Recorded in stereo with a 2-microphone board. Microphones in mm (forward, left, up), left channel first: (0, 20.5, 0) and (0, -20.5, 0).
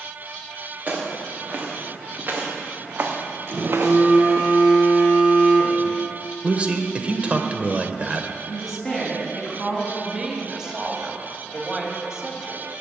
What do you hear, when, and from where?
0.9 s footsteps: 40° right (ahead or behind), 3.5 m; by 4.5 s 70° right (ahead or behind), 1.1 m
3.5 s a phone buzzing: 55° right (ahead or behind), 2.5 m
6.4 s a man speaking: 30° right (ahead or behind), 0.9 m
8.5 s a woman speaking: centre (ahead or behind), 3.5 m
10.0 s a woman speaking: 10° right (ahead or behind), 2.0 m